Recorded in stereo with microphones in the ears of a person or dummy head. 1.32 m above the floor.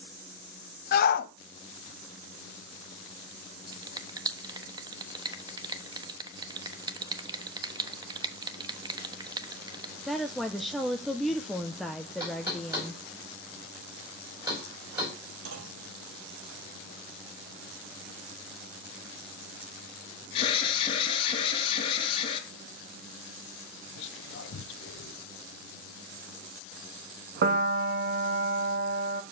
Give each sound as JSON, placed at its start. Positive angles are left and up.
{"t": 0.9, "sound": "a shout", "side_deg": 50, "distance_m": 1.6}
{"t": 3.7, "sound": "a finger snap", "side_deg": -25, "distance_m": 1.1}
{"t": 10.1, "sound": "a woman speaking", "side_deg": -5, "distance_m": 0.9}
{"t": 12.2, "sound": "knocking", "side_deg": -20, "distance_m": 5.0}
{"t": 15.4, "sound": "a clunk", "side_deg": -85, "distance_m": 2.5}
{"t": 20.4, "sound": "an alarm", "side_deg": 30, "distance_m": 3.0}
{"t": 24.0, "sound": "whispering", "side_deg": 55, "distance_m": 0.7}
{"t": 27.4, "sound": "a piano", "side_deg": -65, "distance_m": 1.5}